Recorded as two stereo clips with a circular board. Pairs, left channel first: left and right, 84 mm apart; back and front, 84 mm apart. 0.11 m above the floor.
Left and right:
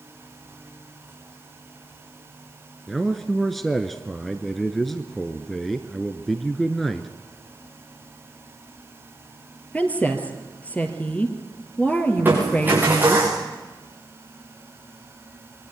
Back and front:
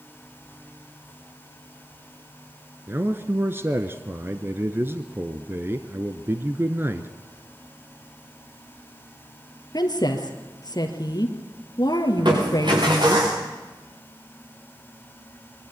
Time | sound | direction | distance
2.9 | a man speaking | 5° left | 1.2 m
9.7 | a woman speaking | 160° left | 2.5 m
12.2 | crushing | 25° right | 7 m